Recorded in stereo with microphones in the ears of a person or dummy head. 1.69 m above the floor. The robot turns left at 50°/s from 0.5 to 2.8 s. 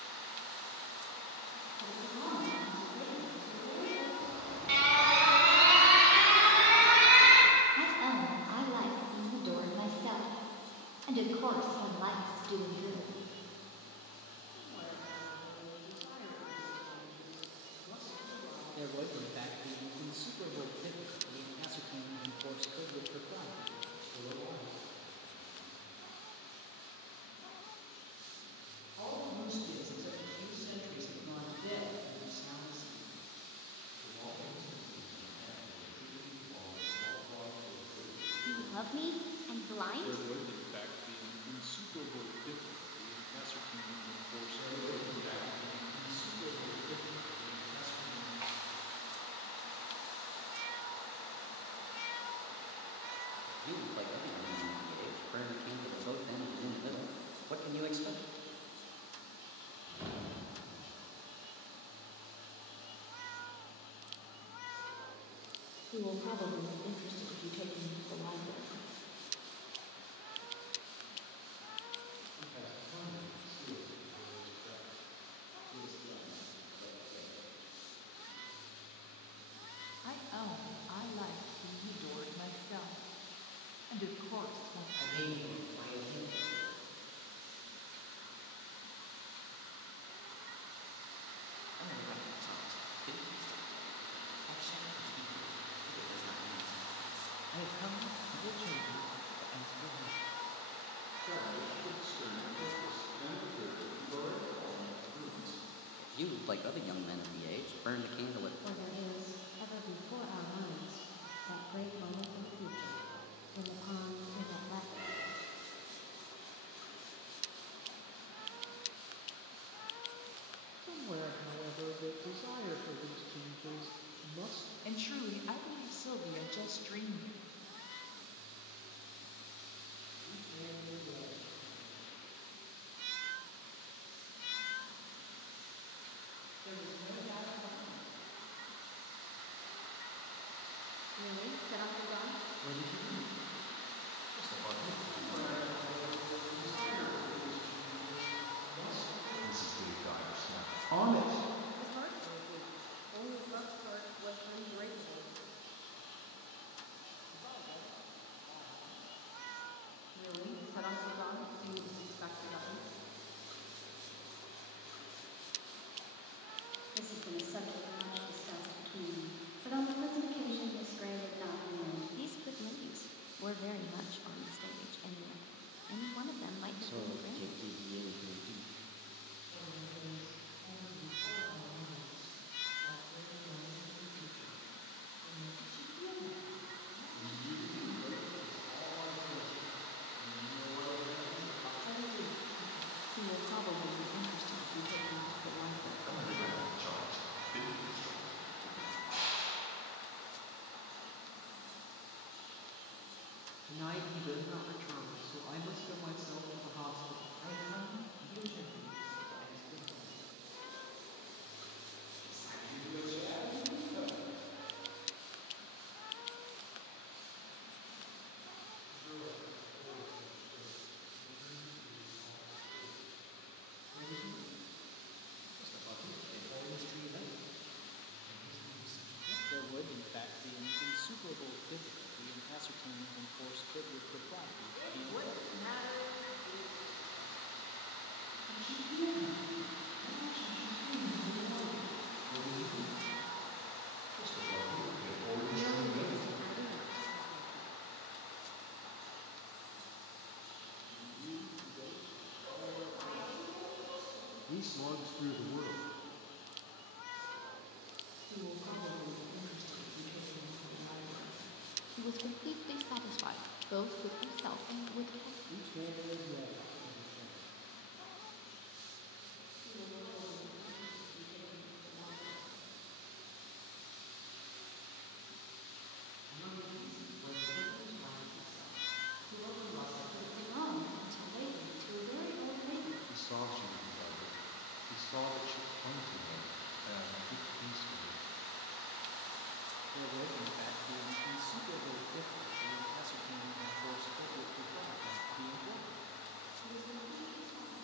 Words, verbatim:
I own I like seeing the door myself. And of course one likes doing good. However, the entire baseball game wasn't There was, in televised. fact, the weekly Super Bowl ticket being ascertained and forced over for profit. Sure was. All the Roosters except a few sentries had gone dead when the sound asleep. The Waltons completely had been retreating while the small flock were grazing. You love me and blind? There was, in fact, the weekly Super Bowl ticket being ascertained and forced There was, over in for fact, profit. the weekly Super Bowl ticket being ascertained. You, like everyone in M P H, burned the candle at both ends and in the middle. What can you expect? He will probably be interested if you take him into the library. He has plenty of skills for various crafts. 'Tis done, but carefully. I own I like being adored myself. And of course one... I came here to find him adored. All right, Charles, please don't be angry. Action is equal if it does not remain simple facts. I have come habitually to ask your help. Travis showed stern purpose and appeared to enjoy calm prudence. If you, like other young men of the age, burn the candle at... For there is, ever before our minds, that great moment in the future, when the pond is at last... Somewhere, however, the desire for these changes must... And truly, I believe Sylvia just dreamed it. Each man in his way, young man. There was no doubt about it. Really? Said Uncle John? Where did he learn it? Just above here. Somewhere, however, the desire for these changes must... This is Dave Dyers now. On it! It was heartbreaking. Only his left heart was unbreakable. About it, I... Really? Said Uncle John, seeing it was expected of him. This has been a subject much discussed between them, but on the present occasion Miss Grey would not yield. These good ladies were very much on the stage, and yet any one of them might have so, been great. Qu'est-ce que Dieu vous dit? For there is, ever before our minds, that great moment in the future, when the... You should feel better. Relax. Using you folks is all my pleasure. In your well hands, I... So do you, Peter. He will probably be interested if you take him into the library. Come on, everybody, Charles. Business. Tonight he does not return, so I must go myself to the hospital. I have come habitually to ask your help. Decided to do a chat with me? The girl stepped forward as he spoke and turned to the hall door. Where did he learn it? Just above here, in Orange Tree Lane. There is no such place. There would, in fact, be an insuperable difficulty in ascertaining when force could with propriety it be... It wouldn't matter if it did, Mister Barnett. But she did. Watch as she came into the library. Where did he learn it? Just above here, in Orange Tree Lane. No, it is at least as we feared. And you both... Why didn't you have a question? He slogs through the world. He will probably be interested if you take him into the library. He was completely satisfied, both with himself and with Kent. Each man in his way, young man. He will probably be interested if you take him into the library. Among these was Edward White himself, who overlooked her lived alone until lately to a very old lady. He saw she didn't love it. He saw that she clung to him, and it pleased him. There would, in fact, be an insuperable difficulty in ascertaining when force could with propriety be employed. He was completely satisfied.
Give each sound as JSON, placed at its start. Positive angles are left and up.
{"t": 1.8, "sound": "a woman speaking", "azimuth_deg": -150, "distance_m": 2.0}
{"t": 4.2, "sound": "an alarm", "side_deg": -50, "distance_m": 1.7}
{"t": 7.8, "sound": "a woman speaking", "side_deg": -35, "distance_m": 1.0}
{"t": 14.5, "sound": "a man speaking", "side_deg": 35, "distance_m": 2.0}
{"t": 18.8, "sound": "a man speaking", "side_deg": -40, "distance_m": 0.6}
{"t": 23.9, "sound": "a man speaking", "side_deg": -50, "distance_m": 1.5}
{"t": 29.0, "sound": "a woman speaking", "side_deg": -65, "distance_m": 2.0}
{"t": 34.0, "sound": "a man speaking", "side_deg": -30, "distance_m": 3.0}
{"t": 38.5, "sound": "a woman speaking", "side_deg": 5, "distance_m": 0.6}
{"t": 40.0, "sound": "a man speaking", "side_deg": 15, "distance_m": 0.9}
{"t": 44.6, "sound": "a man speaking", "side_deg": -70, "distance_m": 2.0}
{"t": 48.4, "sound": "tearing paper", "side_deg": -25, "distance_m": 0.5}
{"t": 53.5, "sound": "a man speaking", "side_deg": -50, "distance_m": 0.7}
{"t": 59.9, "sound": "a whoosh", "side_deg": -5, "distance_m": 1.4}
{"t": 65.9, "sound": "a woman speaking", "side_deg": 30, "distance_m": 0.6}
{"t": 72.4, "sound": "a man speaking", "side_deg": -30, "distance_m": 2.5}
{"t": 75.7, "sound": "a man speaking", "side_deg": 60, "distance_m": 2.0}
{"t": 80.0, "sound": "a woman speaking", "side_deg": 60, "distance_m": 0.7}
{"t": 85.0, "sound": "a man speaking", "side_deg": -65, "distance_m": 2.5}
{"t": 91.8, "sound": "a man speaking", "side_deg": -55, "distance_m": 0.9}
{"t": 97.5, "sound": "a man speaking", "side_deg": 20, "distance_m": 0.6}
{"t": 101.3, "sound": "a man speaking", "side_deg": -20, "distance_m": 3.5}
{"t": 106.0, "sound": "a man speaking", "side_deg": 60, "distance_m": 0.6}
{"t": 108.6, "sound": "a woman speaking", "side_deg": 45, "distance_m": 0.6}
{"t": 114.9, "sound": "a cat meowing", "side_deg": -20, "distance_m": 2.0}
{"t": 120.8, "sound": "a man speaking", "side_deg": -20, "distance_m": 0.6}
{"t": 124.8, "sound": "a woman speaking", "side_deg": 55, "distance_m": 0.7}
{"t": 130.2, "sound": "a man speaking", "side_deg": 40, "distance_m": 1.3}
{"t": 136.6, "sound": "a woman speaking", "side_deg": -55, "distance_m": 2.0}
{"t": 141.2, "sound": "a woman speaking", "side_deg": -40, "distance_m": 0.7}
{"t": 142.6, "sound": "a man speaking", "side_deg": -10, "distance_m": 1.2}
{"t": 145.0, "sound": "a man speaking", "side_deg": -30, "distance_m": 3.0}
{"t": 149.4, "sound": "a man speaking", "side_deg": -90, "distance_m": 0.8}
{"t": 151.7, "sound": "a woman speaking", "side_deg": -50, "distance_m": 0.5}
{"t": 157.3, "sound": "a man speaking", "side_deg": 30, "distance_m": 0.7}
{"t": 160.2, "sound": "a woman speaking", "side_deg": 85, "distance_m": 0.9}
{"t": 166.9, "sound": "a woman speaking", "side_deg": -5, "distance_m": 1.3}
{"t": 172.2, "sound": "a woman speaking", "side_deg": 50, "distance_m": 0.6}
{"t": 176.8, "sound": "a man speaking", "side_deg": -20, "distance_m": 0.6}
{"t": 179.5, "sound": "a woman speaking", "side_deg": 30, "distance_m": 3.0}
{"t": 185.6, "sound": "a woman speaking", "side_deg": 40, "distance_m": 1.4}
{"t": 187.1, "sound": "a man speaking", "side_deg": 15, "distance_m": 3.0}
{"t": 191.8, "sound": "a woman speaking", "side_deg": 75, "distance_m": 1.6}
{"t": 193.2, "sound": "a woman speaking", "side_deg": 75, "distance_m": 0.9}
{"t": 196.1, "sound": "a man speaking", "side_deg": -20, "distance_m": 1.9}
{"t": 199.1, "sound": "a gunshot", "side_deg": -50, "distance_m": 2.5}
{"t": 203.7, "sound": "a woman speaking", "side_deg": -10, "distance_m": 0.6}
{"t": 207.4, "sound": "a man speaking", "side_deg": 5, "distance_m": 1.6}
{"t": 212.2, "sound": "a man speaking", "side_deg": -55, "distance_m": 3.0}
{"t": 218.9, "sound": "a man speaking", "side_deg": 55, "distance_m": 3.0}
{"t": 223.9, "sound": "a man speaking", "side_deg": -45, "distance_m": 1.2}
{"t": 229.5, "sound": "a man speaking", "side_deg": 35, "distance_m": 0.7}
{"t": 234.8, "sound": "a woman speaking", "side_deg": 55, "distance_m": 1.1}
{"t": 238.5, "sound": "a woman speaking", "side_deg": -55, "distance_m": 2.5}
{"t": 242.3, "sound": "a man speaking", "side_deg": -45, "distance_m": 2.5}
{"t": 245.5, "sound": "a woman speaking", "side_deg": -45, "distance_m": 0.6}
{"t": 250.8, "sound": "a man speaking", "side_deg": -5, "distance_m": 1.3}
{"t": 252.4, "sound": "a woman speaking", "side_deg": -85, "distance_m": 3.0}
{"t": 254.5, "sound": "a man speaking", "side_deg": 65, "distance_m": 0.5}
{"t": 258.3, "sound": "a woman speaking", "side_deg": -90, "distance_m": 1.2}
{"t": 262.0, "sound": "a woman speaking", "side_deg": 65, "distance_m": 0.6}
{"t": 265.5, "sound": "a man speaking", "side_deg": -30, "distance_m": 0.8}
{"t": 269.6, "sound": "a woman speaking", "side_deg": 10, "distance_m": 2.5}
{"t": 276.3, "sound": "a man speaking", "side_deg": -65, "distance_m": 2.0}
{"t": 280.1, "sound": "a woman speaking", "side_deg": -60, "distance_m": 1.1}
{"t": 283.1, "sound": "a man speaking", "side_deg": 75, "distance_m": 0.8}
{"t": 289.9, "sound": "a man speaking", "side_deg": -55, "distance_m": 0.6}
{"t": 296.6, "sound": "a woman speaking", "side_deg": -80, "distance_m": 3.5}